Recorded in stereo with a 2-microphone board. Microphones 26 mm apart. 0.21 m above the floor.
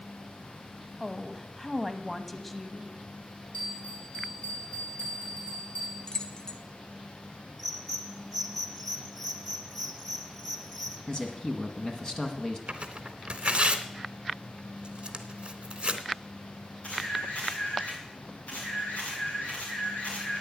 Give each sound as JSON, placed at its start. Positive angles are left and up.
{"t": 1.0, "sound": "a woman speaking", "side_deg": 10, "distance_m": 1.0}
{"t": 3.5, "sound": "a bell", "side_deg": 50, "distance_m": 4.0}
{"t": 6.1, "sound": "keys jangling", "side_deg": 35, "distance_m": 0.9}
{"t": 7.6, "sound": "a bird", "side_deg": 5, "distance_m": 1.6}
{"t": 11.1, "sound": "a man speaking", "side_deg": 30, "distance_m": 1.9}
{"t": 12.7, "sound": "tearing paper", "side_deg": -40, "distance_m": 1.0}
{"t": 16.8, "sound": "a camera shutter", "side_deg": 75, "distance_m": 6.5}